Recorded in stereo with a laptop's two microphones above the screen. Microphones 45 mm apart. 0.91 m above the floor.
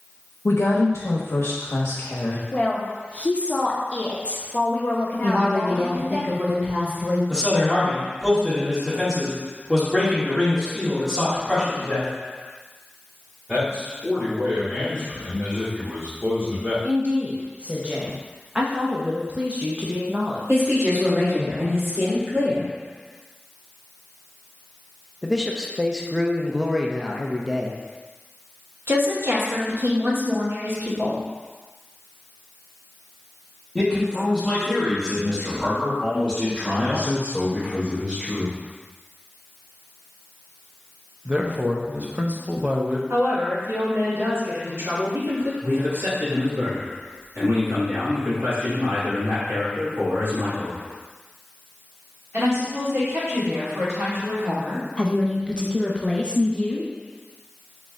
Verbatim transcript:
We got into a first-class carrier. Well, he saw it while we were looking out. No, we didn't think it would have passed through. The Southern Army, posted in its defenses, was breaking the ring's field and sought to crush it to death. That's a sporty way of answering, as if you were disposed of that. Indeed, said Jane. I thought it would have pleased you to be acknowledged. His features were regular and his skin clear. The bishop's face grew in glory now every day. Joseph Jasper became once more Mary's pupil. It confirms my theory, said Mister Parker, almost in triumph, and so because it is true. Therefore, his principle by which... However, if the old man does get into trouble, he can... We have accepted him as Bernard, and when you come down, you can question him either in that character or as Michael. And I suppose they kept you there for a time to recover? Have you any particular place in view?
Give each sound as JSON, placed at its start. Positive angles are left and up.
{"t": 0.5, "sound": "a woman speaking", "side_deg": 75, "distance_m": 0.9}
{"t": 2.5, "sound": "a woman speaking", "side_deg": 25, "distance_m": 0.7}
{"t": 5.2, "sound": "a woman speaking", "side_deg": -30, "distance_m": 1.5}
{"t": 7.3, "sound": "a man speaking", "side_deg": -10, "distance_m": 1.4}
{"t": 13.5, "sound": "a man speaking", "side_deg": -55, "distance_m": 2.0}
{"t": 16.8, "sound": "a woman speaking", "side_deg": -30, "distance_m": 0.7}
{"t": 20.5, "sound": "a woman speaking", "side_deg": -75, "distance_m": 2.0}
{"t": 25.2, "sound": "a man speaking", "side_deg": -10, "distance_m": 0.6}
{"t": 28.9, "sound": "a woman speaking", "side_deg": -60, "distance_m": 1.0}
{"t": 33.8, "sound": "a man speaking", "side_deg": 10, "distance_m": 1.6}
{"t": 36.8, "sound": "a man speaking", "side_deg": -20, "distance_m": 1.1}
{"t": 41.2, "sound": "a man speaking", "side_deg": -35, "distance_m": 0.6}
{"t": 43.1, "sound": "a woman speaking", "side_deg": -70, "distance_m": 1.4}
{"t": 45.6, "sound": "a man speaking", "side_deg": -55, "distance_m": 2.0}
{"t": 52.3, "sound": "a woman speaking", "side_deg": -75, "distance_m": 2.0}
{"t": 55.0, "sound": "a woman speaking", "side_deg": 20, "distance_m": 0.7}